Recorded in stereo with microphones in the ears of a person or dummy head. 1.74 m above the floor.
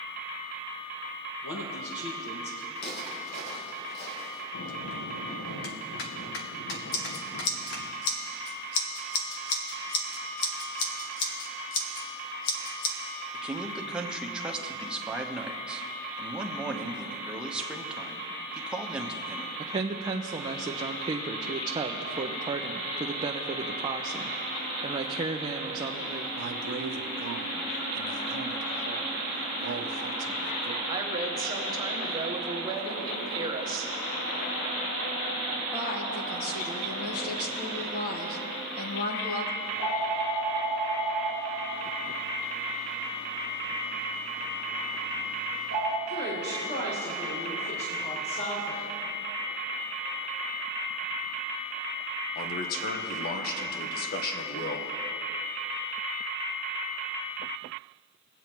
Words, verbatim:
One of these chieftains The king of the country trusted these five knights, and one morning in the early springtime, he called them to him. I penned a pencil message on paper to a tub before departing for the benefit of the posse, and my caravan was on the move. My brave are gone, and I hungered hard, all hearts in my book. I read some time ago of a wedding in Paris. I think consider me a most extraordinary life, and one who I'll... Very surprised to hear you fixed upon something. On the return, he launched into a discussion of will.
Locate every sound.
1.4 s a man speaking: 60° left (ahead or behind), 1.7 m
2.8 s footsteps: 60° left (ahead or behind), 4 m; by 4.4 s 65° left (ahead or behind), 4 m
4.5 s a bell: 65° left (ahead or behind), 1.2 m
6.9 s scissors: 65° left (ahead or behind), 1.5 m
13.3 s a man speaking: 5° right (ahead or behind), 1.0 m
19.6 s a woman speaking: 20° right (ahead or behind), 0.6 m
26.4 s a man speaking: 60° right (ahead or behind), 0.9 m
30.8 s a woman speaking: 20° right (ahead or behind), 1.0 m
35.7 s a woman speaking: 55° left (ahead or behind), 1.7 m
39.6 s a phone ringing: 75° left (ahead or behind), 4.5 m
46.1 s a woman speaking: 45° left (ahead or behind), 3.5 m
52.4 s a man speaking: 55° left (ahead or behind), 1.2 m